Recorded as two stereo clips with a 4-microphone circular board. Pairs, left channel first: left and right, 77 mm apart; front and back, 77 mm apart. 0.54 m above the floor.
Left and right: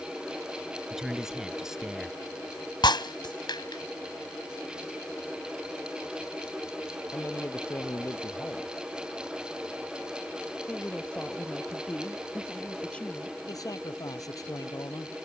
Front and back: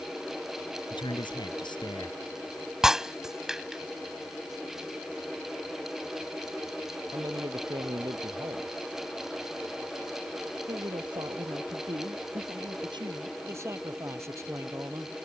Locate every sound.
0.9 s a man speaking: 5° right
2.8 s breaking glass: 100° left
7.1 s a man speaking: 150° left
10.7 s a woman speaking: 165° left
13.4 s a man speaking: 130° left